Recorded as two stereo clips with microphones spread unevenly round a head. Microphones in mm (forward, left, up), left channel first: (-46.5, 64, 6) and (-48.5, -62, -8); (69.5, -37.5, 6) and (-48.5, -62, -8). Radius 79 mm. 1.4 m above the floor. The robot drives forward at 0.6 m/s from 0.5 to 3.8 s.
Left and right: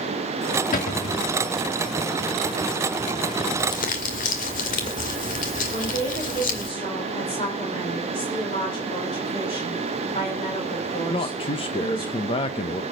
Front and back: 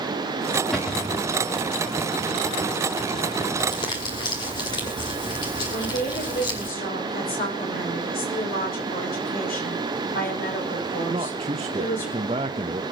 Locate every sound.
0.7 s a cupboard door: 100° left, 2.5 m; by 1.2 s 105° left, 2.5 m
3.6 s crumpling: 70° left, 2.5 m
5.7 s a woman speaking: 30° left, 5.5 m
11.1 s a man speaking: 135° left, 1.1 m